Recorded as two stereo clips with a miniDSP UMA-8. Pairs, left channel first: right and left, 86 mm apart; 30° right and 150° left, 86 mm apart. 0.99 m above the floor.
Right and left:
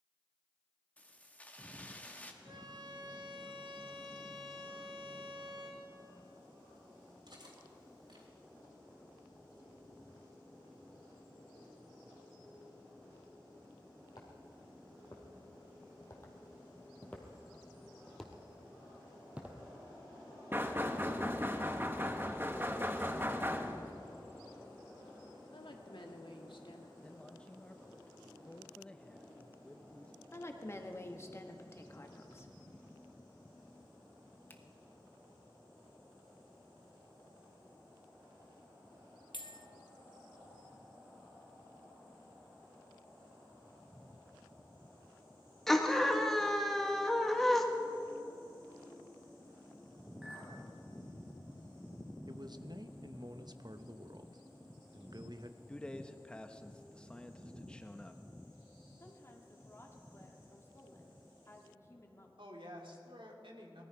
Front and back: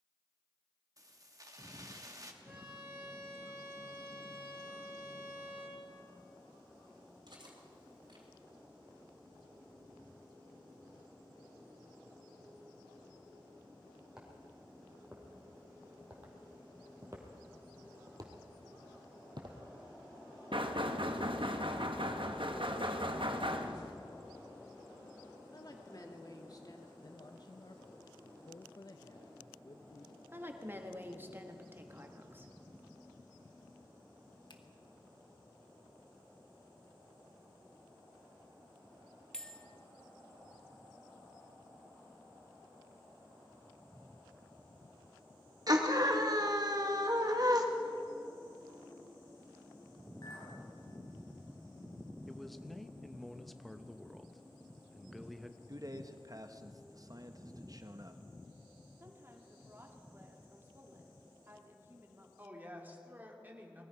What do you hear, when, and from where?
1.0 s keys jangling: 160° right, 1.2 m
2.4 s a violin: 85° left, 4.5 m
7.3 s cutlery clinking: 120° left, 3 m
14.2 s footsteps: 130° right, 3 m; by 19.6 s 160° left, 1.9 m
20.5 s knocking: 155° left, 1.0 m
25.5 s a woman speaking: 75° right, 1.7 m
27.0 s a man speaking: 15° right, 0.7 m
30.3 s a woman speaking: 145° right, 1.5 m
34.5 s a finger snap: 25° right, 1.1 m
39.3 s a bell: 110° right, 1.0 m
45.7 s a scream: 175° right, 1.7 m
50.2 s a clink: 10° left, 4 m
52.3 s a man speaking: 60° left, 0.8 m
55.7 s a man speaking: 165° right, 0.9 m
59.0 s a woman speaking: 145° right, 1.9 m
62.4 s a woman speaking: 80° left, 2.5 m